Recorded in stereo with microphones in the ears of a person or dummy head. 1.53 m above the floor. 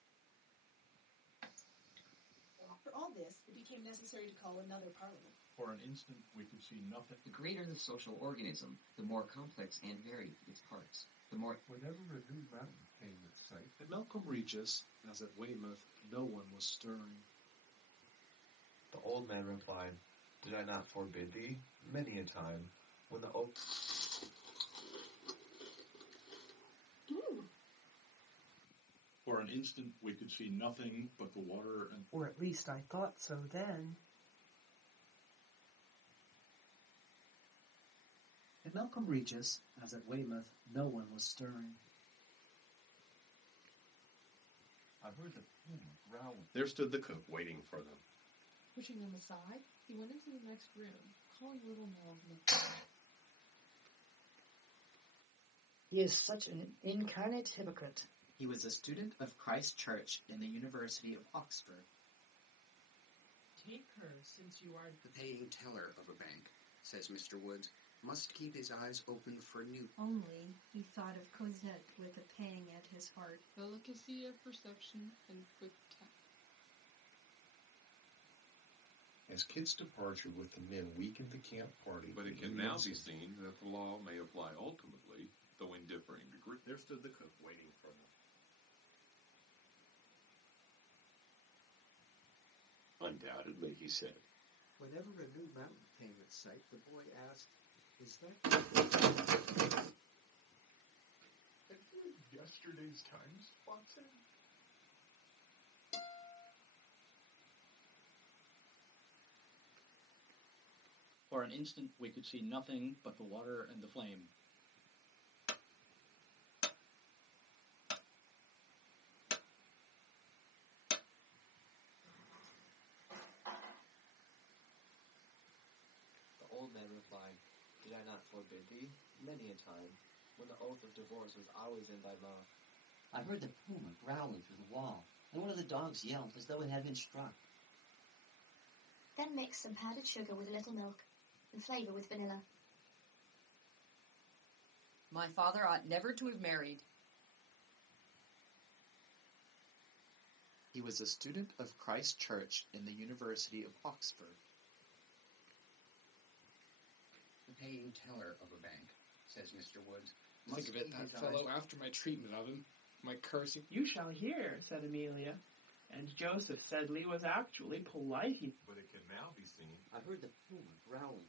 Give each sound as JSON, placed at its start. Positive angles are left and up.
{"t": 1.4, "sound": "a running tap", "side_deg": -55, "distance_m": 1.0}
{"t": 2.9, "sound": "a woman speaking", "side_deg": 20, "distance_m": 1.5}
{"t": 5.6, "sound": "a man speaking", "side_deg": 10, "distance_m": 1.7}
{"t": 7.2, "sound": "a man speaking", "side_deg": 5, "distance_m": 1.7}
{"t": 11.7, "sound": "a man speaking", "side_deg": 10, "distance_m": 1.7}
{"t": 13.8, "sound": "a man speaking", "side_deg": -5, "distance_m": 1.2}
{"t": 18.9, "sound": "a man speaking", "side_deg": 5, "distance_m": 1.5}
{"t": 23.6, "sound": "chewing", "side_deg": 25, "distance_m": 1.6}
{"t": 29.3, "sound": "a man speaking", "side_deg": 40, "distance_m": 1.0}
{"t": 32.1, "sound": "a woman speaking", "side_deg": 5, "distance_m": 0.6}
{"t": 38.6, "sound": "a man speaking", "side_deg": 0, "distance_m": 1.5}
{"t": 45.0, "sound": "a man speaking", "side_deg": 10, "distance_m": 1.7}
{"t": 46.5, "sound": "a man speaking", "side_deg": 0, "distance_m": 0.7}
{"t": 48.8, "sound": "a woman speaking", "side_deg": 25, "distance_m": 0.8}
{"t": 52.5, "sound": "a clap", "side_deg": 20, "distance_m": 1.5}
{"t": 55.9, "sound": "a man speaking", "side_deg": -15, "distance_m": 0.6}
{"t": 58.4, "sound": "a man speaking", "side_deg": 80, "distance_m": 1.1}
{"t": 63.6, "sound": "a woman speaking", "side_deg": 5, "distance_m": 1.7}
{"t": 65.0, "sound": "a man speaking", "side_deg": 75, "distance_m": 0.7}
{"t": 70.0, "sound": "a woman speaking", "side_deg": -80, "distance_m": 0.7}
{"t": 73.6, "sound": "a woman speaking", "side_deg": -5, "distance_m": 0.9}
{"t": 79.3, "sound": "a man speaking", "side_deg": 30, "distance_m": 1.4}
{"t": 82.1, "sound": "a man speaking", "side_deg": -10, "distance_m": 0.9}
{"t": 86.7, "sound": "a man speaking", "side_deg": 80, "distance_m": 1.0}
{"t": 93.0, "sound": "a man speaking", "side_deg": -30, "distance_m": 0.8}
{"t": 94.8, "sound": "a man speaking", "side_deg": 75, "distance_m": 0.8}
{"t": 98.4, "sound": "a rattle", "side_deg": -80, "distance_m": 0.5}
{"t": 101.7, "sound": "a man speaking", "side_deg": 10, "distance_m": 1.5}
{"t": 105.9, "sound": "a guitar", "side_deg": 40, "distance_m": 1.1}
{"t": 111.3, "sound": "a man speaking", "side_deg": -10, "distance_m": 0.8}
{"t": 115.5, "sound": "a clunk", "side_deg": 85, "distance_m": 0.8}
{"t": 122.0, "sound": "a drawer", "side_deg": -25, "distance_m": 1.3}
{"t": 126.4, "sound": "a man speaking", "side_deg": 30, "distance_m": 1.3}
{"t": 133.1, "sound": "a man speaking", "side_deg": -30, "distance_m": 1.3}
{"t": 139.2, "sound": "a woman speaking", "side_deg": 15, "distance_m": 1.5}
{"t": 145.1, "sound": "a woman speaking", "side_deg": -65, "distance_m": 0.6}
{"t": 150.7, "sound": "a man speaking", "side_deg": -30, "distance_m": 0.5}
{"t": 157.5, "sound": "a man speaking", "side_deg": 20, "distance_m": 1.3}
{"t": 160.5, "sound": "a man speaking", "side_deg": 40, "distance_m": 0.6}
{"t": 163.7, "sound": "a woman speaking", "side_deg": -15, "distance_m": 1.3}
{"t": 168.6, "sound": "a man speaking", "side_deg": 15, "distance_m": 1.6}
{"t": 169.9, "sound": "a man speaking", "side_deg": -60, "distance_m": 0.5}